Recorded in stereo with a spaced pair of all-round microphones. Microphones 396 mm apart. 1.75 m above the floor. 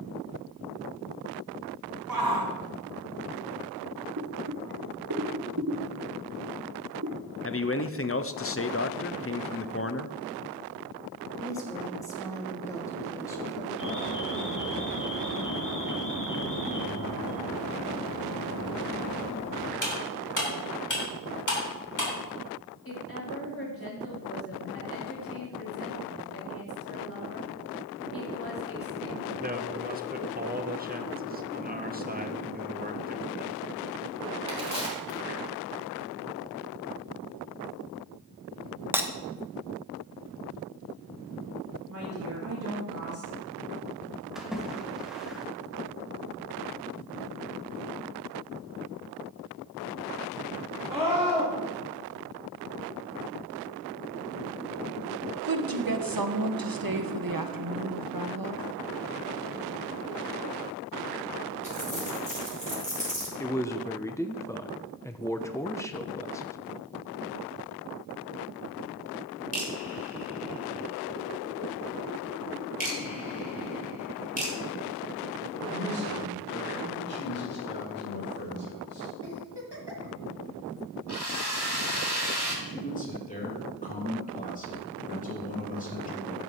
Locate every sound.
2.1 s a shout: 60° right (ahead or behind), 2 m
4.2 s boiling: 50° right (ahead or behind), 1.1 m
7.4 s a man speaking: 35° left (ahead or behind), 0.7 m
11.4 s a woman speaking: 10° left (ahead or behind), 2.5 m
13.8 s an alarm: 50° left (ahead or behind), 2.5 m
19.8 s cutlery clinking: 50° left (ahead or behind), 3.5 m
22.9 s a woman speaking: 35° left (ahead or behind), 4 m
29.4 s a man speaking: 20° right (ahead or behind), 1.0 m
34.5 s a crack: 15° right (ahead or behind), 3 m
38.9 s breaking glass: 5° right (ahead or behind), 1.0 m
41.9 s a woman speaking: 40° right (ahead or behind), 3.5 m
44.4 s a splash: centre (ahead or behind), 2.5 m
50.9 s a scream: 10° right (ahead or behind), 6 m
55.4 s a woman speaking: 60° right (ahead or behind), 1.2 m
61.6 s crumpling: 15° left (ahead or behind), 6.5 m
63.4 s a man speaking: 5° left (ahead or behind), 0.9 m
69.5 s dripping: 20° left (ahead or behind), 5.5 m
75.5 s a man speaking: 30° left (ahead or behind), 5 m
79.2 s a giggle: 80° right, 2.5 m
81.1 s a drill: 75° right (ahead or behind), 3.5 m
82.7 s a man speaking: 20° left (ahead or behind), 3 m